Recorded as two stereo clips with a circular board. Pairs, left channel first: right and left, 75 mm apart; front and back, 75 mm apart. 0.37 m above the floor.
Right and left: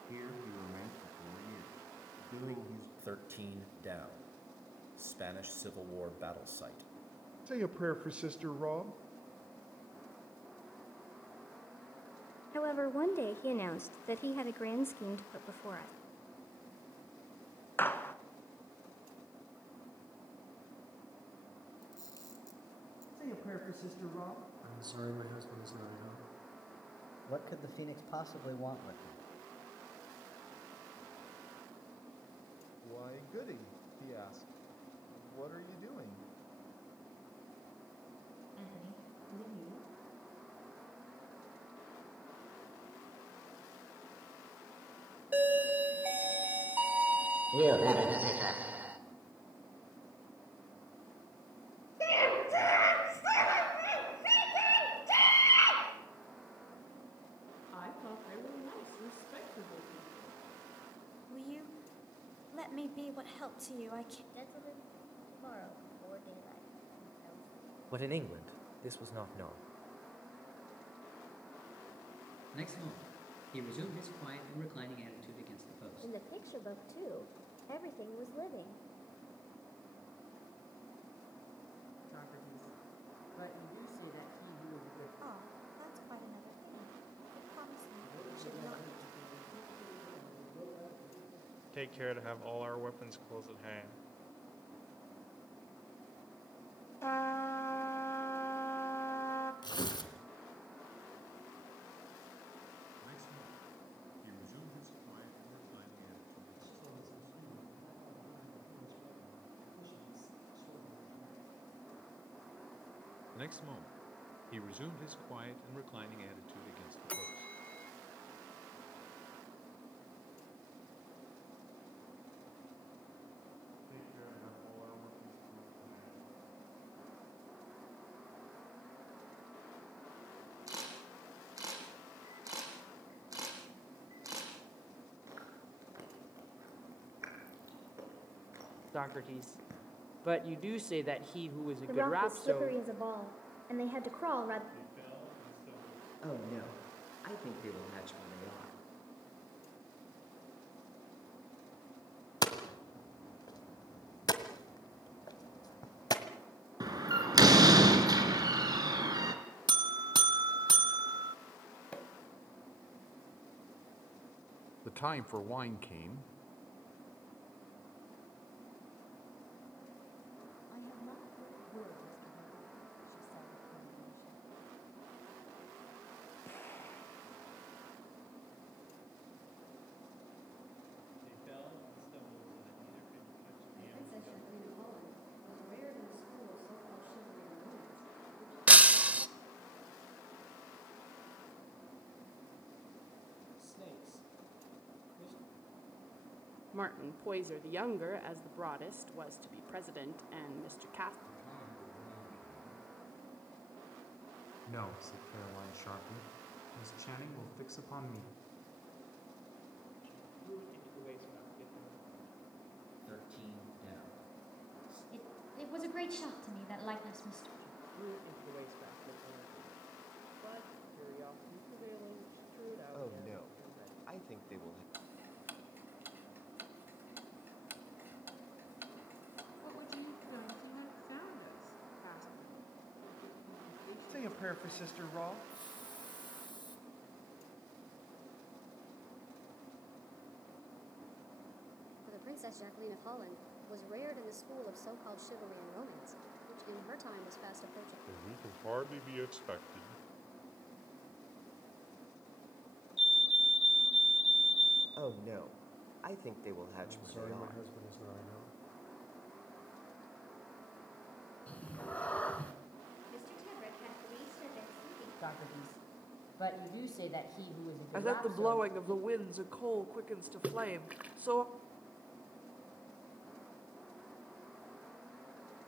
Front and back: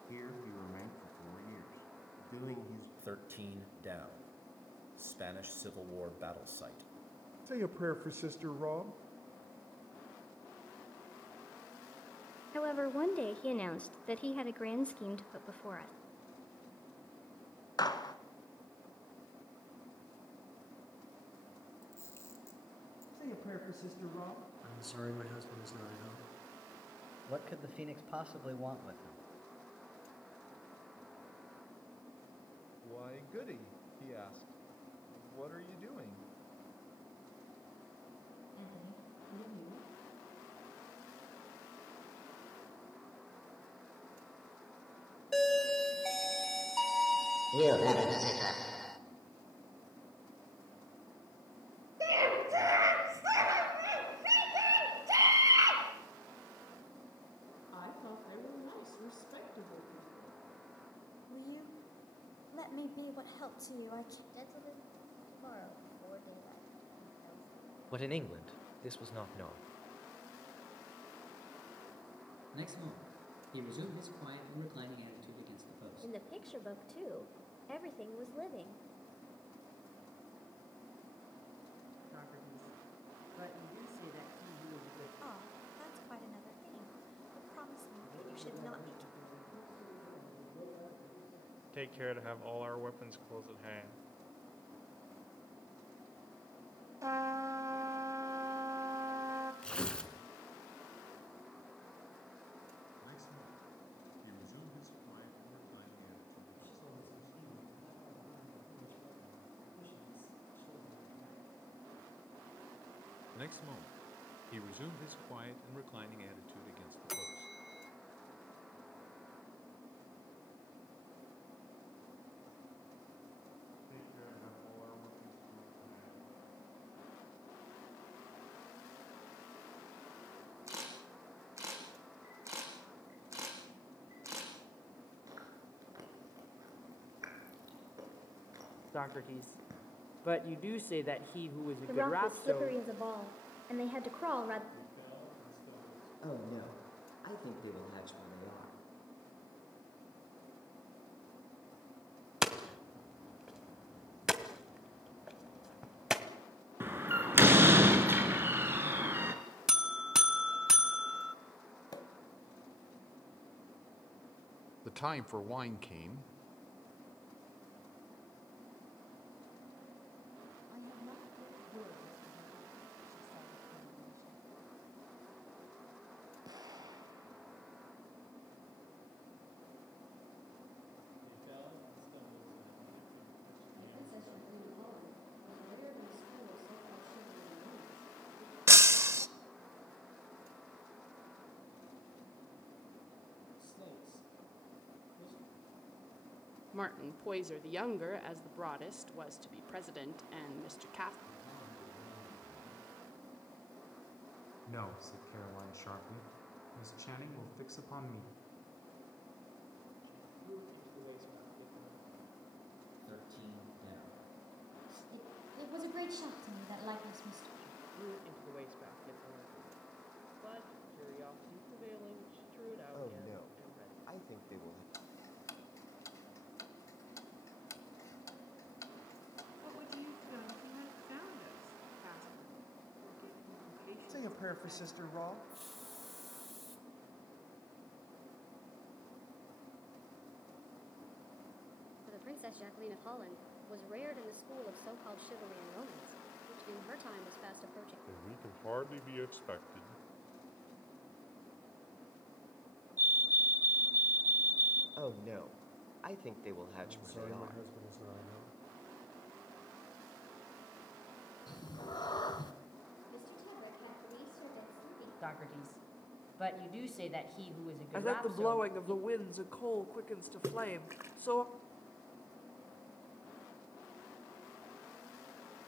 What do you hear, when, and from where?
0.1 s a man speaking: 45° left, 3 m
3.0 s a man speaking: 135° left, 1.7 m
7.5 s a man speaking: 155° left, 1.0 m
12.5 s a woman speaking: 60° right, 1.0 m
17.8 s a gunshot: 25° right, 1.5 m
21.8 s a camera shutter: 50° right, 4 m
23.1 s a man speaking: 25° right, 3.5 m
24.6 s a man speaking: 90° left, 3.5 m
27.3 s a man speaking: 110° right, 1.9 m
32.8 s a man speaking: 70° right, 1.3 m
38.6 s a woman speaking: 5° left, 4.5 m
45.3 s a doorbell: 85° left, 1.8 m
52.0 s a scream: 140° right, 7.5 m
57.7 s a woman speaking: 20° right, 6.5 m
61.3 s a woman speaking: 5° left, 1.7 m
64.3 s a woman speaking: 30° right, 2 m
67.9 s a man speaking: 70° left, 1.0 m
72.5 s a man speaking: 165° right, 5.5 m
76.0 s a woman speaking: 85° right, 1.2 m
82.1 s a man speaking: 130° right, 4.5 m
85.2 s a woman speaking: 85° left, 2 m
88.0 s a man speaking: 20° left, 9.5 m
91.7 s a man speaking: 150° left, 0.9 m
97.0 s a trumpet: 140° right, 1.9 m
99.6 s tearing paper: 80° right, 2.5 m
103.0 s a man speaking: 40° left, 5 m
106.6 s a man speaking: 60° left, 9 m
113.3 s a man speaking: 140° left, 0.8 m
117.1 s a bell: 100° right, 0.7 m
123.9 s a man speaking: 45° left, 4 m
130.7 s a camera shutter: 130° left, 8 m
135.3 s chewing: 140° left, 5 m
138.9 s a man speaking: 20° left, 0.9 m
141.9 s a woman speaking: 125° left, 1.3 m
144.7 s a man speaking: 20° left, 8 m
146.2 s a man speaking: 10° right, 4.5 m
152.4 s hammering: 100° right, 1.8 m
156.8 s a door slam: 120° left, 3 m
159.7 s a buzzer: 95° left, 1.1 m
161.9 s a pop: 15° right, 1.4 m
164.8 s a man speaking: 100° right, 0.9 m
170.7 s a woman speaking: 135° right, 3 m
176.4 s an explosion: 150° right, 2.5 m
181.2 s a man speaking: 170° left, 7.5 m
183.7 s a woman speaking: 160° left, 9.5 m
188.7 s breaking glass: 150° left, 0.7 m
193.6 s a man speaking: 5° left, 6.5 m
196.7 s a woman speaking: 105° left, 0.9 m
201.3 s a man speaking: 20° right, 7 m
204.7 s a man speaking: 45° right, 3.5 m
210.0 s a woman speaking: 160° right, 7 m
213.0 s a man speaking: 165° left, 4.5 m
215.1 s a woman speaking: 170° right, 2 m
217.6 s a woman speaking: 115° left, 1.4 m
222.9 s a man speaking: 15° right, 1.3 m
224.9 s ticking: 35° left, 1.3 m
229.6 s a woman speaking: 125° right, 4.5 m
234.1 s a man speaking: 20° right, 2.0 m
235.5 s a hiss: 90° right, 4 m
242.1 s a woman speaking: 115° left, 1.2 m
248.1 s a man speaking: 30° left, 1.0 m
253.0 s a fire alarm: 170° left, 2.5 m
255.0 s a man speaking: 115° left, 1.2 m
256.8 s a man speaking: 145° right, 1.4 m
261.5 s a cat meowing: 20° right, 1.3 m
263.1 s a woman speaking: 10° left, 8.5 m
265.2 s a man speaking: 85° right, 2 m
267.9 s a woman speaking: 45° left, 1.0 m
270.4 s a splash: 155° left, 1.7 m